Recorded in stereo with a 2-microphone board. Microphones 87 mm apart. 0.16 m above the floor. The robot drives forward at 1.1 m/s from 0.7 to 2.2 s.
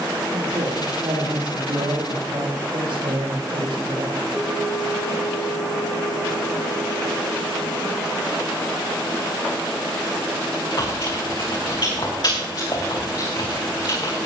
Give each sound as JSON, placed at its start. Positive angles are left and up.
{"t": 0.3, "sound": "a man speaking", "side_deg": -80, "distance_m": 7.0}
{"t": 4.3, "sound": "a bell", "side_deg": 0, "distance_m": 9.5}
{"t": 10.8, "sound": "chewing", "side_deg": 55, "distance_m": 5.5}